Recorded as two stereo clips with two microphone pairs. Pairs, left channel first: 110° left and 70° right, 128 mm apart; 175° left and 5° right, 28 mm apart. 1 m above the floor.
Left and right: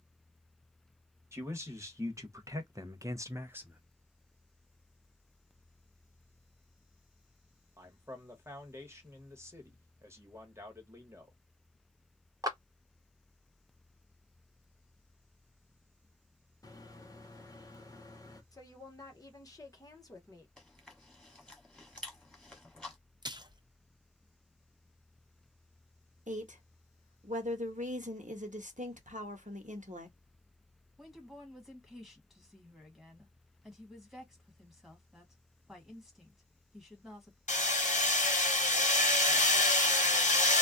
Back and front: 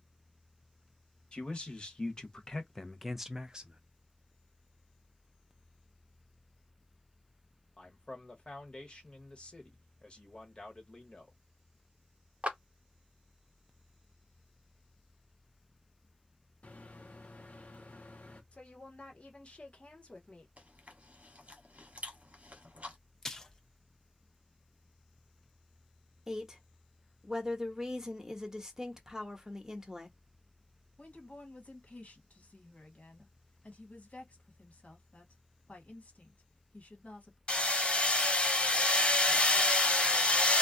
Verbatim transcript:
She wishes you to protect them against Maxima. I'm from the Foundation in the city, as you undoubtedly know. So you will not even shake hands with me? Eight. Whether the reason is a distinct power from the intellect. Winterborn was impatient to see her again, and he was vexed with himself that, by instinct, he should not have...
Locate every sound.
1.3 s a man speaking: 135° right, 1.2 m; by 3.8 s 5° left, 0.6 m
7.8 s a man speaking: 135° right, 1.1 m
12.4 s a clap: 15° right, 0.7 m
16.6 s a microwave: 170° left, 0.7 m
18.5 s a woman speaking: 165° left, 1.1 m
20.6 s chewing: 25° left, 1.1 m
23.2 s a splash: 115° right, 0.5 m
26.3 s a woman speaking: 75° right, 0.9 m
31.0 s a woman speaking: 155° right, 1.4 m
37.5 s hammering: 130° left, 1.2 m